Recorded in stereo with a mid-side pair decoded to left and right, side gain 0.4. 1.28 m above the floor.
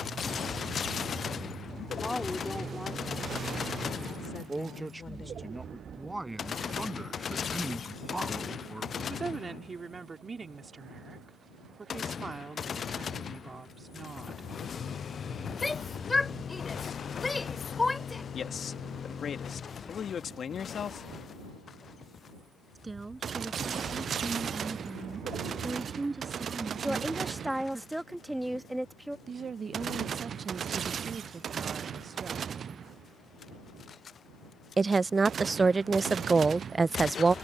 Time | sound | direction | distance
2.0 | a woman speaking | 15° left | ?
4.5 | a man speaking | 15° right | ?
6.0 | a man speaking | 10° right | ?
9.0 | a woman speaking | 35° right | ?
15.6 | a shout | 25° left | ?
18.3 | a man speaking | 55° left | ?
22.8 | a woman speaking | 20° right | ?
26.8 | a woman speaking | 5° right | ?
29.3 | a woman speaking | 45° right | ?
34.8 | a woman speaking | 30° right | ?